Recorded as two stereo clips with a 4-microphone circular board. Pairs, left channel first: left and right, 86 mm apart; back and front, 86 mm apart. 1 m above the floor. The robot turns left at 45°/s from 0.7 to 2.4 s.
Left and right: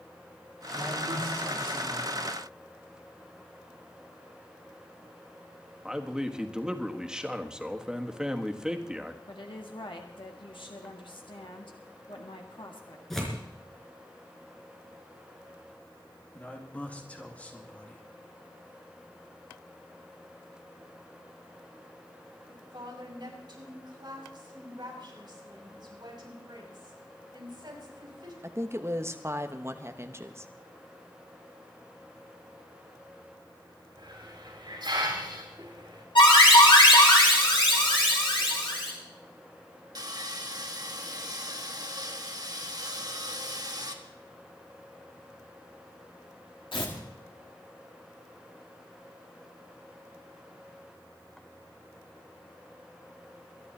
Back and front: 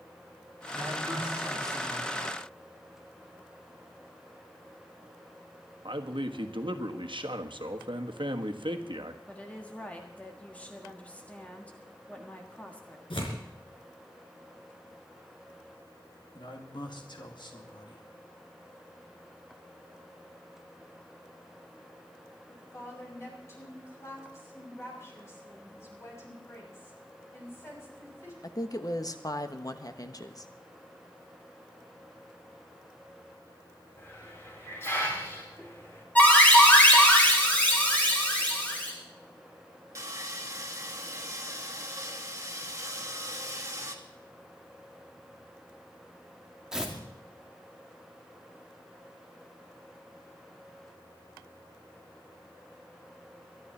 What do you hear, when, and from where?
0.7 s a man speaking: 55° right, 2.5 m; by 2.2 s 120° right, 2.5 m
5.8 s a man speaking: 10° right, 1.4 m
9.3 s a woman speaking: 105° left, 1.8 m
13.1 s tearing paper: 175° left, 4.5 m
16.4 s a man speaking: 165° left, 2.0 m
22.5 s a woman speaking: 125° right, 5.5 m
28.4 s a woman speaking: 145° right, 1.2 m
34.0 s a hiss: 120° right, 3.5 m
36.1 s an alarm: 110° left, 4.5 m
40.0 s sawing: 55° right, 1.6 m
46.7 s tearing paper: 80° left, 2.5 m